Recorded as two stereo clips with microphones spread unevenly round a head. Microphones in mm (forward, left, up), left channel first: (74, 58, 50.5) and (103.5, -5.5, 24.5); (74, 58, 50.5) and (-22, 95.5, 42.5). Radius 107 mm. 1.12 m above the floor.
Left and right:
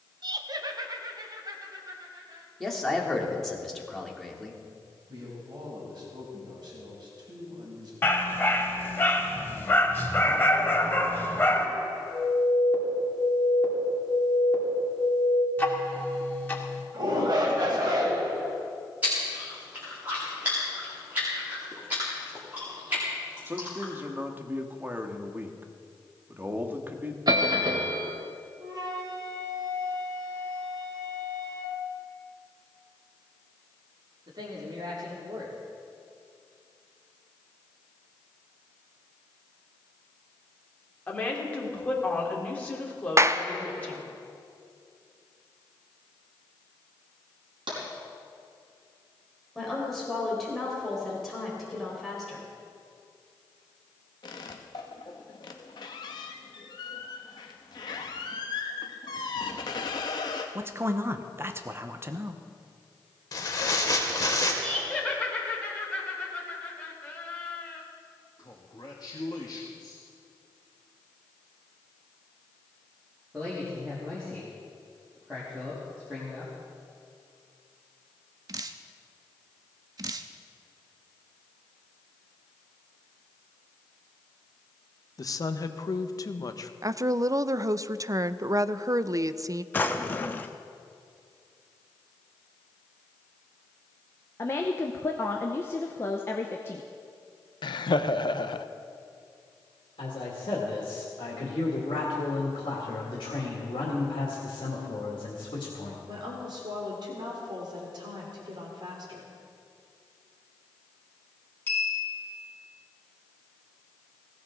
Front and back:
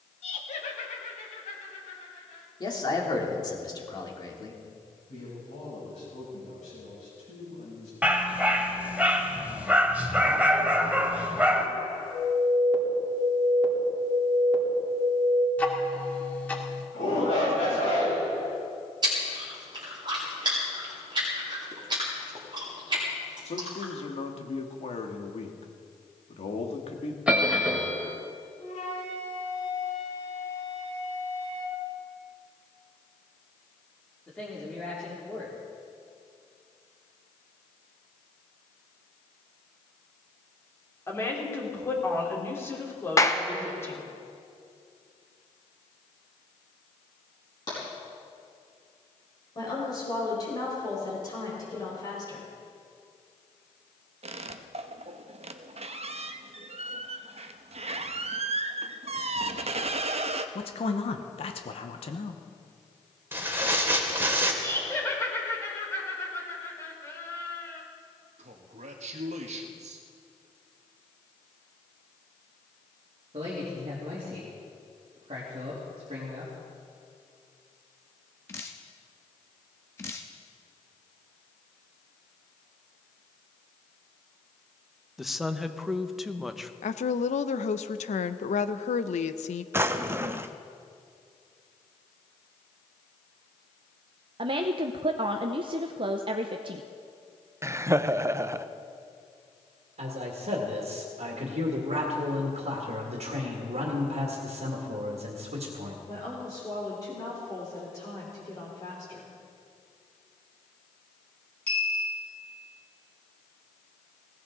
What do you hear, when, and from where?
0.2 s laughter: 55° right, 1.3 m; by 2.5 s 35° right, 4.5 m
2.6 s a man speaking: 30° left, 3 m
5.1 s a man speaking: 55° right, 8 m
8.0 s a dog barking: 80° left, 1.4 m
12.1 s an alarm: 70° left, 4 m
15.6 s ticking: 55° left, 2 m
16.9 s a shout: 50° right, 7 m
19.0 s chewing: 140° right, 2.5 m
23.5 s a man speaking: straight ahead, 1.8 m
27.3 s a bell: 115° right, 0.9 m
28.6 s a flute: 35° right, 4 m
34.3 s a man speaking: 105° right, 2.5 m
41.1 s a woman speaking: 45° left, 3.5 m
43.2 s a clap: 85° right, 0.5 m
47.7 s tapping: 85° right, 5 m
49.5 s a woman speaking: 30° left, 4.5 m
54.2 s a squeak: 140° left, 0.7 m
60.5 s a man speaking: 35° right, 1.0 m
63.3 s tearing paper: 90° left, 2 m
64.6 s laughter: 45° left, 5 m
68.4 s a man speaking: straight behind, 1.3 m
73.3 s a man speaking: 150° right, 2.5 m
78.5 s dripping: 60° right, 0.5 m
85.2 s a woman speaking: 70° left, 1.1 m
86.8 s a woman speaking: 20° right, 0.6 m
89.7 s a drawer: 95° left, 0.6 m
94.4 s a woman speaking: 170° right, 0.6 m
97.6 s laughter: 100° left, 0.7 m
100.0 s a man speaking: 160° left, 2 m
106.1 s a woman speaking: 90° right, 3.5 m
111.7 s a clink: 55° left, 6 m